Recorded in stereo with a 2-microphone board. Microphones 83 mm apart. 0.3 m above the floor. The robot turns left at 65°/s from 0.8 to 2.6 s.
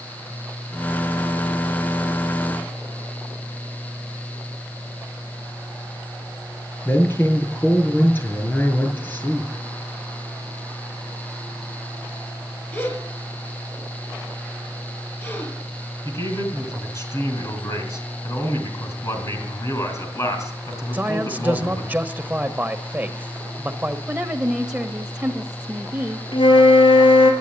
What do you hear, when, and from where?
6.8 s a man speaking: 25° left (ahead or behind), 5.5 m
12.7 s a gasp: 25° left (ahead or behind), 4 m
16.1 s a man speaking: 40° left (ahead or behind), 3.5 m
20.9 s a man speaking: 20° right (ahead or behind), 0.9 m
24.1 s a woman speaking: 15° right (ahead or behind), 1.1 m
26.3 s a flute: 80° left, 2 m